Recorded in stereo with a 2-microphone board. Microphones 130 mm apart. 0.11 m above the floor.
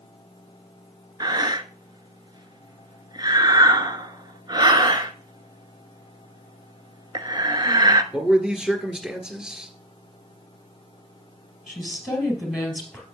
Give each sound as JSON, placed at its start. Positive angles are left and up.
{"t": 1.2, "sound": "breathing", "side_deg": -35, "distance_m": 0.7}
{"t": 8.1, "sound": "a man speaking", "side_deg": -5, "distance_m": 1.6}
{"t": 11.7, "sound": "a woman speaking", "side_deg": 0, "distance_m": 3.0}